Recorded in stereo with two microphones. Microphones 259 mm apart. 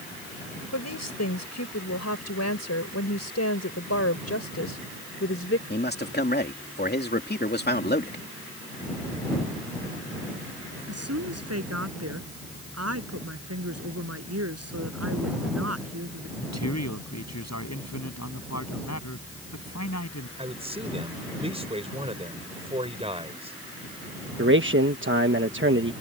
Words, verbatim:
For these things Cupid will have to answer when he stands at the bar of justice with his victim. He must have come ready, for his repeater was found loaded. As soon as Faye got there, I put my fingers over my ears so that I would not hear the material creatures are infinite on the part of matter, but finite in... I would see them, leastways one of them, before he dies. Duration, time, and eternity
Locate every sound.
0.7 s a woman speaking: 85° left; by 5.6 s 55° left (ahead or behind)
5.7 s a man speaking: 40° left (ahead or behind)
10.9 s a woman speaking: 70° right (ahead or behind)
16.4 s a man speaking: 90° left
20.4 s a man speaking: 20° right (ahead or behind)
24.4 s a man speaking: 50° right (ahead or behind)